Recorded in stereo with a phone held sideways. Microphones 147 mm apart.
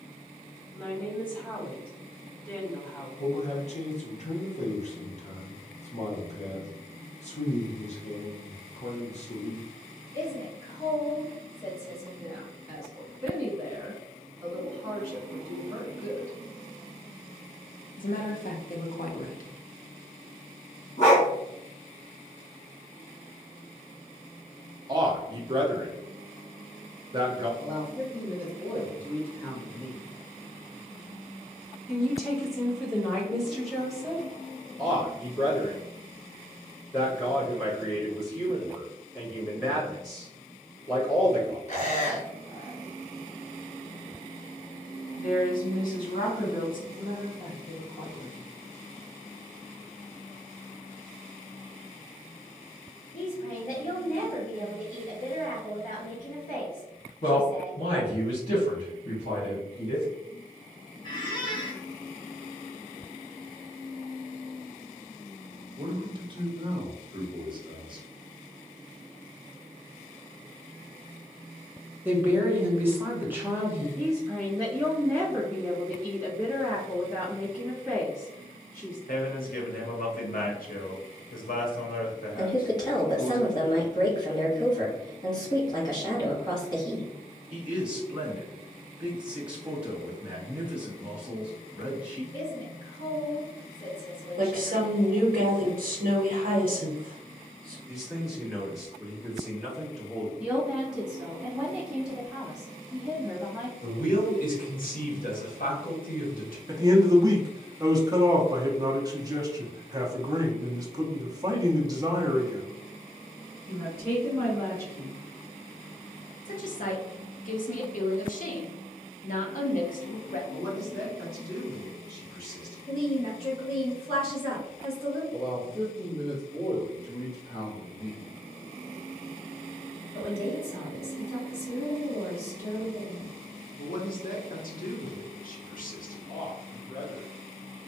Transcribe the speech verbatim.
My name is Howard, Daniel Howard. What would have a chance to return the favor sometime? Smiled Pat, swinging his hand, crying sleep. Isn't it cold? Said Sissy. Now, as for Benny there, a little hardship would do her good. As a matter of fact, they were quite right. Ah, ye brethren, that got well, fifteen minutes boiled to each pound of meat. Can you take us in for the night, Mister Joseph? Ah, ye brethren, that God whom I created was human work and human madness, like all the gods. There is Missus Rockerville's, as a matter of fact, they were quite right. He's praying that you'll never be able to eat a bitter apple without making a face. Well, my view is different, replied Edith. What are we to do now? Her voice asked. They buried him beside the child. He's praying that you'll never be able to eat a bitter apple without making a face. She's Heaven has given him a lovely night, Joe. His last on earth, perhaps. And who could tell but some of them might break from their covert and sweep like a shadow across the heath. He is splendid. Big six photo with magnificent muscles, red cheeks. Isn't it cold? Said Cicely. Like some new-gathered snowy hyacinth. So these things he noticed, but he could see nothing to hold. The old man did so, and when they came to the palace, he hid her behind. The will is conceived as a faculty of determination. At the end of the week, I was cut off by hypnotic suggestion, half a grain, and was put into fighting the desire again. You have taken my latchkey. Such a sight gives me a feeling of shame, not unmixed with regret. What does that got to do with it? She persisted. Gleam after gleam flashes up as the little... Allow fifteen minutes boiling to reach pound of meat. But when David saw this, he felt the spirit of the Lord stir within him. Well, what does that got to do with it? She persisted. Ah, rather.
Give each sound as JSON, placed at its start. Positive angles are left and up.
{"t": 0.7, "sound": "a woman speaking", "side_deg": 10, "distance_m": 1.4}
{"t": 3.2, "sound": "a man speaking", "side_deg": 50, "distance_m": 0.9}
{"t": 10.1, "sound": "a woman speaking", "side_deg": 25, "distance_m": 1.7}
{"t": 12.2, "sound": "a woman speaking", "side_deg": -10, "distance_m": 1.4}
{"t": 18.0, "sound": "a woman speaking", "side_deg": 70, "distance_m": 0.6}
{"t": 21.0, "sound": "a dog barking", "side_deg": 50, "distance_m": 1.5}
{"t": 24.9, "sound": "a man speaking", "side_deg": -30, "distance_m": 0.7}
{"t": 27.6, "sound": "a man speaking", "side_deg": 10, "distance_m": 0.9}
{"t": 31.9, "sound": "a woman speaking", "side_deg": 0, "distance_m": 1.4}
{"t": 34.8, "sound": "a man speaking", "side_deg": 0, "distance_m": 1.4}
{"t": 41.7, "sound": "a squeak", "side_deg": 50, "distance_m": 1.0}
{"t": 45.1, "sound": "a woman speaking", "side_deg": 70, "distance_m": 1.2}
{"t": 46.9, "sound": "a woman speaking", "side_deg": 45, "distance_m": 1.7}
{"t": 53.1, "sound": "a woman speaking", "side_deg": 60, "distance_m": 0.9}
{"t": 57.2, "sound": "a man speaking", "side_deg": 50, "distance_m": 1.8}
{"t": 61.0, "sound": "a squeak", "side_deg": 30, "distance_m": 1.1}
{"t": 65.8, "sound": "a man speaking", "side_deg": -35, "distance_m": 0.9}
{"t": 72.0, "sound": "a woman speaking", "side_deg": -15, "distance_m": 1.0}
{"t": 74.0, "sound": "a woman speaking", "side_deg": -5, "distance_m": 1.5}
{"t": 79.1, "sound": "a man speaking", "side_deg": 80, "distance_m": 0.9}
{"t": 82.4, "sound": "a woman speaking", "side_deg": 30, "distance_m": 1.3}
{"t": 87.5, "sound": "a man speaking", "side_deg": -10, "distance_m": 1.4}
{"t": 92.3, "sound": "a woman speaking", "side_deg": 35, "distance_m": 1.7}
{"t": 94.4, "sound": "a woman speaking", "side_deg": -85, "distance_m": 0.8}
{"t": 97.9, "sound": "a man speaking", "side_deg": 0, "distance_m": 1.6}
{"t": 100.4, "sound": "a woman speaking", "side_deg": -5, "distance_m": 1.4}
{"t": 103.8, "sound": "a man speaking", "side_deg": 70, "distance_m": 1.0}
{"t": 106.7, "sound": "a man speaking", "side_deg": -25, "distance_m": 0.7}
{"t": 113.7, "sound": "a woman speaking", "side_deg": 20, "distance_m": 1.8}
{"t": 116.5, "sound": "a woman speaking", "side_deg": 65, "distance_m": 0.7}
{"t": 120.5, "sound": "a man speaking", "side_deg": 20, "distance_m": 1.9}
{"t": 122.9, "sound": "a woman speaking", "side_deg": 40, "distance_m": 1.8}
{"t": 125.3, "sound": "a man speaking", "side_deg": 25, "distance_m": 1.3}
{"t": 130.1, "sound": "a woman speaking", "side_deg": 15, "distance_m": 1.7}
{"t": 133.8, "sound": "a man speaking", "side_deg": 70, "distance_m": 0.8}
{"t": 136.3, "sound": "a man speaking", "side_deg": 15, "distance_m": 1.3}